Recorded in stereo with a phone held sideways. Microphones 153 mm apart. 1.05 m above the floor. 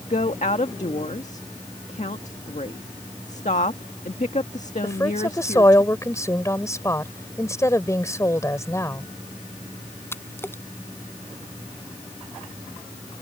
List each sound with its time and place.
0.1 s a woman speaking: 55° left (ahead or behind)
4.8 s a woman speaking: 20° left (ahead or behind)
10.1 s a splash: 15° left (ahead or behind)